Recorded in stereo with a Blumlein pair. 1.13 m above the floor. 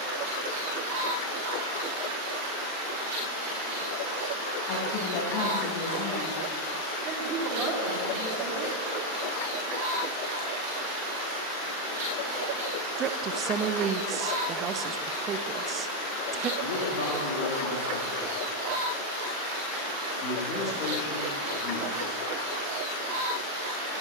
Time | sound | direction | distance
4.7 | a woman speaking | 45° left | 1.4 m
7.0 | a woman speaking | 35° right | 3 m
13.0 | a woman speaking | 30° right | 0.5 m
16.6 | a man speaking | 60° left | 3 m
20.2 | a man speaking | 25° left | 2.5 m